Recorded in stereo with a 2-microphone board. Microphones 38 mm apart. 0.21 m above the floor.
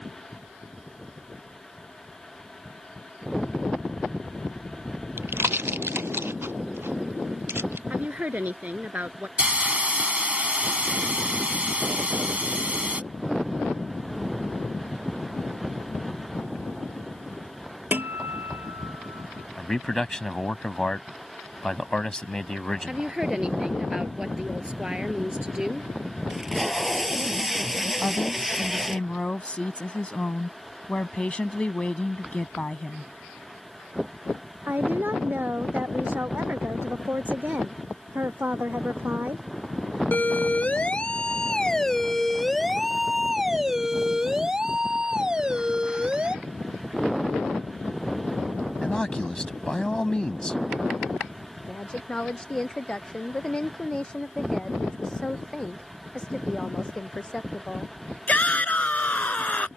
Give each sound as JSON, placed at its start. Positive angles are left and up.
{"t": 5.2, "sound": "a pop", "side_deg": -75}
{"t": 7.9, "sound": "a woman speaking", "side_deg": -40}
{"t": 9.4, "sound": "a hiss", "side_deg": -35}
{"t": 17.9, "sound": "a guitar", "side_deg": -55}
{"t": 19.6, "sound": "a man speaking", "side_deg": 20}
{"t": 22.9, "sound": "a woman speaking", "side_deg": -20}
{"t": 26.3, "sound": "tape being pulled", "side_deg": -10}
{"t": 28.0, "sound": "a woman speaking", "side_deg": 30}
{"t": 34.7, "sound": "a woman speaking", "side_deg": -55}
{"t": 40.1, "sound": "a siren", "side_deg": 45}
{"t": 48.8, "sound": "a man speaking", "side_deg": 25}
{"t": 51.7, "sound": "a woman speaking", "side_deg": 20}
{"t": 58.3, "sound": "a shout", "side_deg": 40}